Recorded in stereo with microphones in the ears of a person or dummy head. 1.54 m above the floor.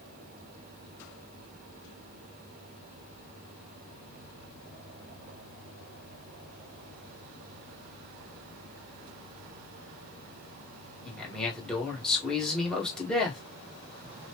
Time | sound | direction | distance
11.1 | a man speaking | 10° left (ahead or behind) | 1.4 m